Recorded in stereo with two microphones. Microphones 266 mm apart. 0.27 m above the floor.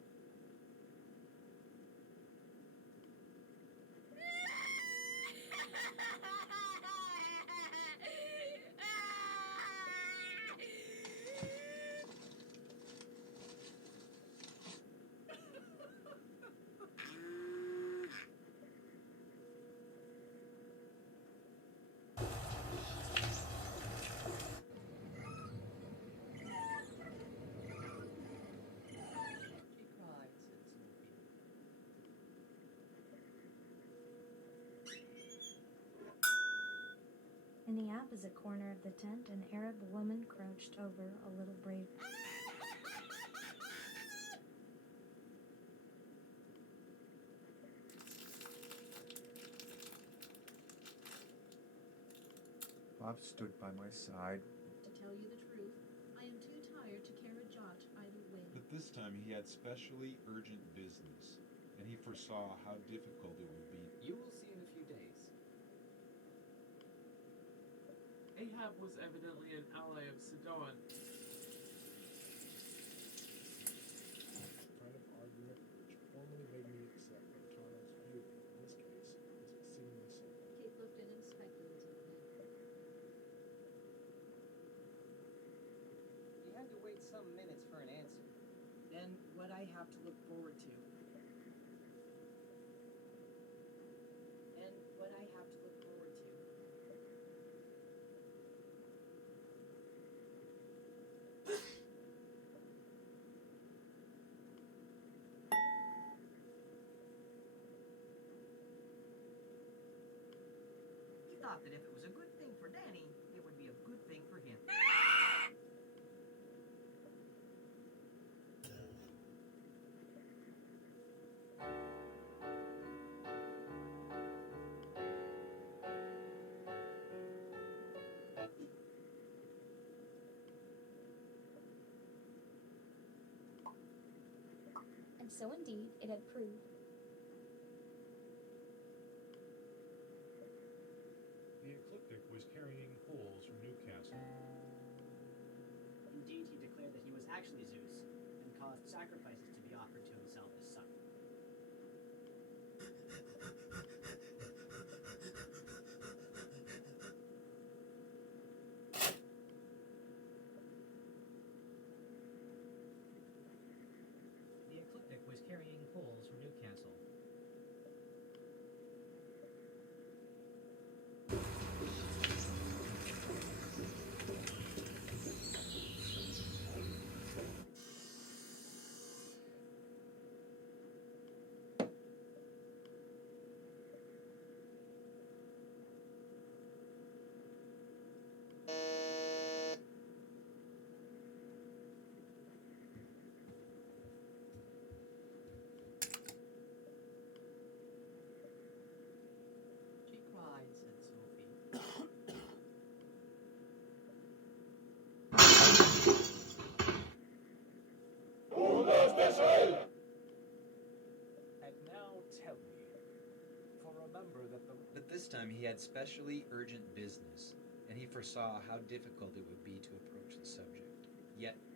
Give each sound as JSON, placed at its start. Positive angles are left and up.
{"t": 4.2, "sound": "crying", "side_deg": -45, "distance_m": 0.6}
{"t": 11.0, "sound": "a drawer", "side_deg": 15, "distance_m": 1.1}
{"t": 15.3, "sound": "a giggle", "side_deg": 25, "distance_m": 1.1}
{"t": 17.0, "sound": "a blender", "side_deg": 75, "distance_m": 0.6}
{"t": 22.2, "sound": "a bird", "side_deg": 25, "distance_m": 2.0}
{"t": 24.7, "sound": "a squeak", "side_deg": -40, "distance_m": 1.6}
{"t": 29.7, "sound": "a man speaking", "side_deg": -40, "distance_m": 1.3}
{"t": 34.9, "sound": "a squeak", "side_deg": -40, "distance_m": 2.5}
{"t": 36.2, "sound": "a bell", "side_deg": 75, "distance_m": 0.8}
{"t": 37.7, "sound": "a woman speaking", "side_deg": -5, "distance_m": 1.0}
{"t": 42.0, "sound": "laughter", "side_deg": 0, "distance_m": 1.3}
{"t": 47.9, "sound": "crumpling", "side_deg": 30, "distance_m": 1.5}
{"t": 53.0, "sound": "a man speaking", "side_deg": -10, "distance_m": 1.0}
{"t": 54.8, "sound": "a woman speaking", "side_deg": -55, "distance_m": 2.5}
{"t": 58.5, "sound": "a man speaking", "side_deg": -25, "distance_m": 1.3}
{"t": 64.0, "sound": "a man speaking", "side_deg": -45, "distance_m": 2.5}
{"t": 68.4, "sound": "a woman speaking", "side_deg": -55, "distance_m": 2.0}
{"t": 70.9, "sound": "frying", "side_deg": -35, "distance_m": 2.5}
{"t": 74.8, "sound": "a man speaking", "side_deg": 25, "distance_m": 1.0}
{"t": 80.5, "sound": "a woman speaking", "side_deg": -40, "distance_m": 2.0}
{"t": 86.4, "sound": "a man speaking", "side_deg": 10, "distance_m": 1.4}
{"t": 88.9, "sound": "a woman speaking", "side_deg": -65, "distance_m": 2.5}
{"t": 94.5, "sound": "a woman speaking", "side_deg": -50, "distance_m": 1.9}
{"t": 101.5, "sound": "a sneeze", "side_deg": -55, "distance_m": 2.5}
{"t": 105.5, "sound": "dishes clattering", "side_deg": -25, "distance_m": 0.6}
{"t": 111.3, "sound": "a man speaking", "side_deg": 50, "distance_m": 2.0}
{"t": 114.7, "sound": "a scream", "side_deg": 20, "distance_m": 1.2}
{"t": 118.6, "sound": "a clunk", "side_deg": -40, "distance_m": 3.0}
{"t": 121.6, "sound": "a piano", "side_deg": -15, "distance_m": 0.9}
{"t": 128.6, "sound": "a whoosh", "side_deg": -45, "distance_m": 2.5}
{"t": 133.7, "sound": "a pop", "side_deg": -45, "distance_m": 1.8}
{"t": 135.2, "sound": "a woman speaking", "side_deg": -15, "distance_m": 1.1}
{"t": 141.6, "sound": "a man speaking", "side_deg": -40, "distance_m": 1.7}
{"t": 144.1, "sound": "a guitar", "side_deg": 5, "distance_m": 1.0}
{"t": 146.1, "sound": "a man speaking", "side_deg": -35, "distance_m": 1.5}
{"t": 152.8, "sound": "breathing", "side_deg": -55, "distance_m": 3.0}
{"t": 158.9, "sound": "chopping", "side_deg": 30, "distance_m": 1.4}
{"t": 164.7, "sound": "a man speaking", "side_deg": -55, "distance_m": 3.0}
{"t": 171.3, "sound": "a bird", "side_deg": -35, "distance_m": 1.3}
{"t": 177.7, "sound": "sawing", "side_deg": -35, "distance_m": 2.0}
{"t": 181.8, "sound": "hammering", "side_deg": -15, "distance_m": 0.6}
{"t": 188.7, "sound": "a buzzer", "side_deg": 25, "distance_m": 0.7}
{"t": 192.9, "sound": "a cupboard door", "side_deg": 45, "distance_m": 0.6}
{"t": 196.0, "sound": "a splash", "side_deg": -30, "distance_m": 0.5}
{"t": 200.1, "sound": "a man speaking", "side_deg": -45, "distance_m": 2.5}
{"t": 201.7, "sound": "a cough", "side_deg": 15, "distance_m": 1.4}
{"t": 205.3, "sound": "breaking glass", "side_deg": -70, "distance_m": 0.8}
{"t": 208.5, "sound": "a shout", "side_deg": -25, "distance_m": 1.1}
{"t": 211.6, "sound": "a man speaking", "side_deg": -5, "distance_m": 1.2}
{"t": 214.9, "sound": "a man speaking", "side_deg": -40, "distance_m": 1.1}